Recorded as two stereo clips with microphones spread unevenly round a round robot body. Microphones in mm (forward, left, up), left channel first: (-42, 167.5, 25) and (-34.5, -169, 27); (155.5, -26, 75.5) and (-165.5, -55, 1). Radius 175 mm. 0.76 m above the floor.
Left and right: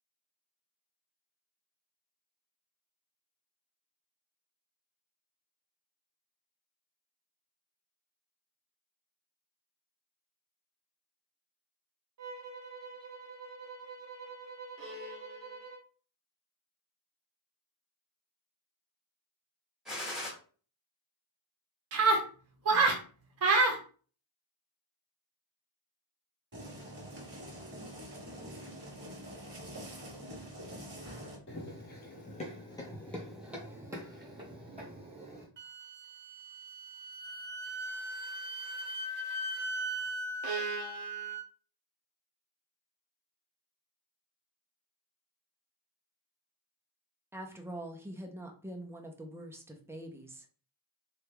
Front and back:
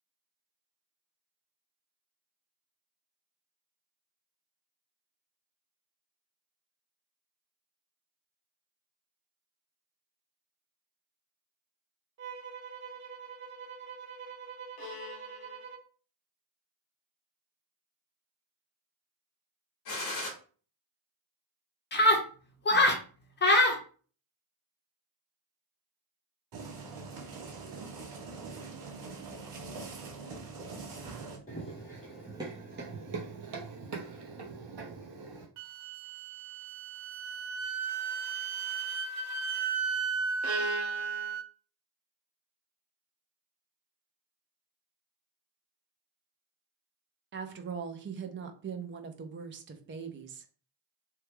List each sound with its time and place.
12.2 s a violin: 130° right, 1.4 m
14.8 s a violin: 15° right, 1.0 m
19.9 s a gunshot: straight ahead, 1.2 m
21.9 s a scream: 60° right, 0.7 m
26.5 s boiling: 145° right, 1.5 m
31.5 s running footsteps: 45° left, 1.0 m; by 35.5 s 160° right, 1.8 m
35.6 s a flute: 150° right, 0.5 m
40.4 s a violin: 125° right, 0.6 m
47.3 s a woman speaking: 170° right, 0.6 m